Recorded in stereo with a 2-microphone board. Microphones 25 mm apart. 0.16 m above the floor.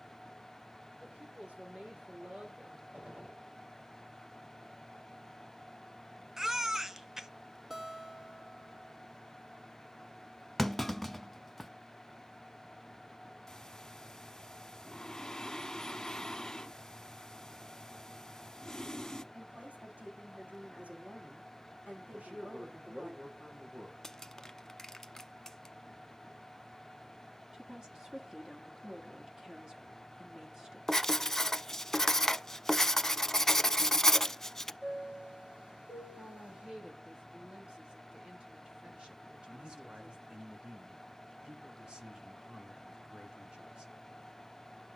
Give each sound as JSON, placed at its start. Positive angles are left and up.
{"t": 1.0, "sound": "a woman speaking", "side_deg": -70, "distance_m": 7.5}
{"t": 2.9, "sound": "a gunshot", "side_deg": -60, "distance_m": 5.5}
{"t": 6.4, "sound": "a baby crying", "side_deg": -15, "distance_m": 0.6}
{"t": 7.7, "sound": "a guitar", "side_deg": -15, "distance_m": 1.4}
{"t": 10.6, "sound": "a clunk", "side_deg": 5, "distance_m": 0.6}
{"t": 13.5, "sound": "breathing", "side_deg": 20, "distance_m": 0.8}
{"t": 19.3, "sound": "a woman speaking", "side_deg": -80, "distance_m": 7.5}
{"t": 22.1, "sound": "a man speaking", "side_deg": -70, "distance_m": 5.5}
{"t": 24.0, "sound": "crushing", "side_deg": 15, "distance_m": 0.8}
{"t": 27.5, "sound": "a woman speaking", "side_deg": -25, "distance_m": 2.5}
{"t": 30.9, "sound": "writing", "side_deg": 15, "distance_m": 0.5}
{"t": 34.8, "sound": "a chime", "side_deg": -45, "distance_m": 1.0}
{"t": 36.1, "sound": "a woman speaking", "side_deg": -35, "distance_m": 3.0}
{"t": 39.5, "sound": "a man speaking", "side_deg": -35, "distance_m": 2.0}